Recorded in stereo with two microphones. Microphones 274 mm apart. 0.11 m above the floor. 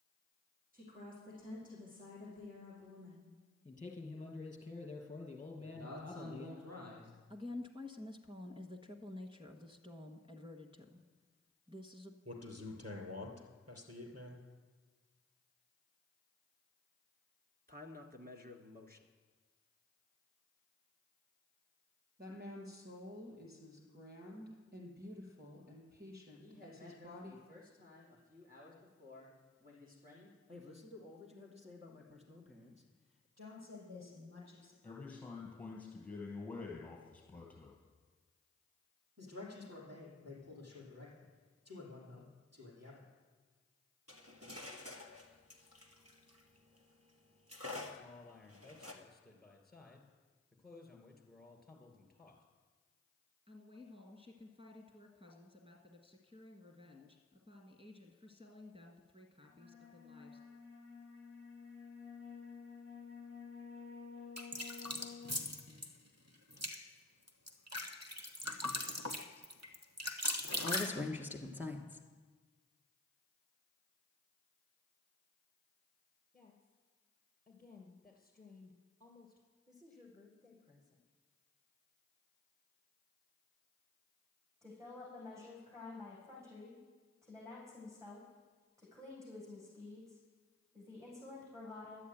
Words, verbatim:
She crossed the tent to the side of the Arab woman. In taking him under his care, therefore, the old man and God's son probably... won't rise. Again, twice in this poem is the triple nature of the storm adverted to. This is a... What does Zhu Tang want? asked the ape man. Time not the measure of motion. That man's soul is as grand and beautiful and patient he as his body. For the first time a few hours before, when his friend... I have listened to all that you have to say about my personal appearance. John said this in much of... Every sign points to getting away off this plateau. His directions were obeyed. They pulled ashore directly. Two in one boat, two in the other. A small iron bedstead stood by its side, the clothes on which were all tumbled and taut. On the way home, she confided to her cousins a method of securing revenge upon the agent for selling them the three copies of the Lives. All of us were interested in science. Yes. Again, that strained, almost, this is your birthday present. To fill up the measure of crime by effrontery, to denounce himself, to cling to his misdeeds, is the insolent bravado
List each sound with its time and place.
0.7 s a woman speaking: 30° right (ahead or behind), 5 m
3.6 s a man speaking: 15° left (ahead or behind), 2 m
5.6 s a man speaking: 65° right (ahead or behind), 3 m
7.3 s a woman speaking: 20° right (ahead or behind), 1.2 m
12.2 s a man speaking: 60° right (ahead or behind), 2.5 m
17.7 s a man speaking: 35° right (ahead or behind), 1.3 m
22.2 s a woman speaking: 35° right (ahead or behind), 3.5 m
26.4 s a man speaking: 30° right (ahead or behind), 5 m
30.5 s a man speaking: 25° right (ahead or behind), 2.5 m
33.4 s a woman speaking: 70° right (ahead or behind), 4 m
34.8 s a man speaking: 5° left (ahead or behind), 2.5 m
39.2 s a man speaking: 65° right (ahead or behind), 5 m
44.1 s cutlery clinking: 60° right (ahead or behind), 1.3 m
47.9 s a man speaking: centre (ahead or behind), 2.5 m
53.5 s a woman speaking: 20° right (ahead or behind), 1.7 m
59.4 s a flute: 45° right (ahead or behind), 6.5 m
64.4 s dripping: 75° right (ahead or behind), 1.2 m
70.6 s a woman speaking: 5° right (ahead or behind), 1.5 m
76.3 s a woman speaking: centre (ahead or behind), 2 m
79.7 s a woman speaking: 15° right (ahead or behind), 4 m
84.6 s a woman speaking: 10° right (ahead or behind), 6 m